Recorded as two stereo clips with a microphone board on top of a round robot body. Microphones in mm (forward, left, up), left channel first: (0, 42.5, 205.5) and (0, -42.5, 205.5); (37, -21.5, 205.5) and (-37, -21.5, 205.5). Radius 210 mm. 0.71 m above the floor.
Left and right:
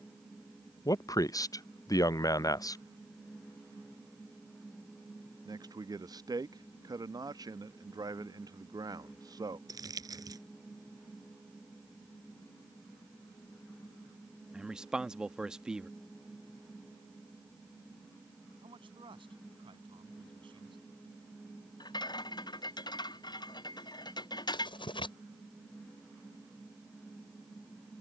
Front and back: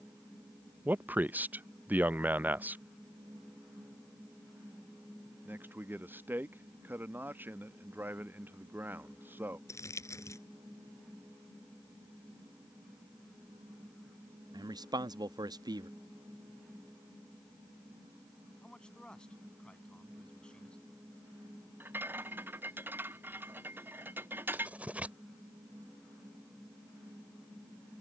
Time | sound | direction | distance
0.8 | a man speaking | 120° left | ?
5.5 | a man speaking | 120° right | ?
9.7 | crumpling | 50° right | ?
14.5 | a man speaking | 170° right | ?
18.6 | a man speaking | 80° right | ?
21.8 | a rattle | 120° left | ?
24.5 | writing | 110° left | ?